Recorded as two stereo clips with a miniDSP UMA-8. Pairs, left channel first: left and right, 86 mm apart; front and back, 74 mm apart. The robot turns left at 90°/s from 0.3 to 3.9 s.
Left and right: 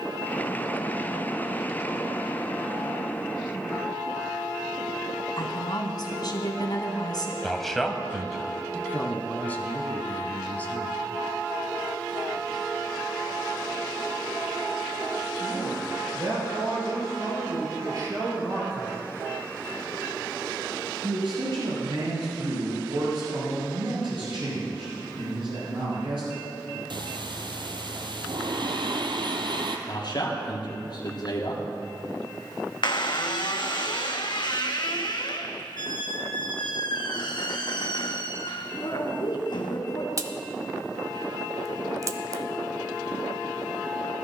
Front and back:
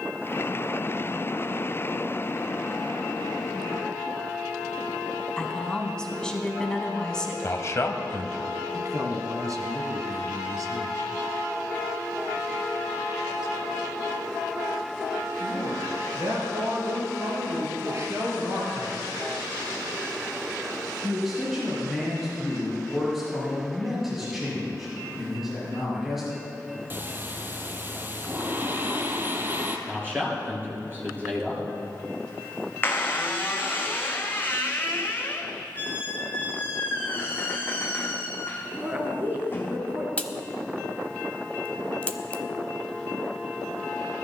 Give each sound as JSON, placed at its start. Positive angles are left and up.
{"t": 5.4, "sound": "a woman speaking", "azimuth_deg": 75, "distance_m": 2.0}
{"t": 7.4, "sound": "a man speaking", "azimuth_deg": 5, "distance_m": 1.3}
{"t": 8.7, "sound": "a man speaking", "azimuth_deg": 160, "distance_m": 1.8}
{"t": 15.4, "sound": "a man speaking", "azimuth_deg": -135, "distance_m": 6.0}
{"t": 21.0, "sound": "a man speaking", "azimuth_deg": -95, "distance_m": 6.0}
{"t": 26.9, "sound": "breathing", "azimuth_deg": -120, "distance_m": 1.2}
{"t": 29.9, "sound": "a man speaking", "azimuth_deg": 120, "distance_m": 4.5}
{"t": 32.8, "sound": "a squeak", "azimuth_deg": 60, "distance_m": 1.3}
{"t": 38.8, "sound": "a woman speaking", "azimuth_deg": 120, "distance_m": 3.5}
{"t": 40.2, "sound": "a crack", "azimuth_deg": -65, "distance_m": 0.9}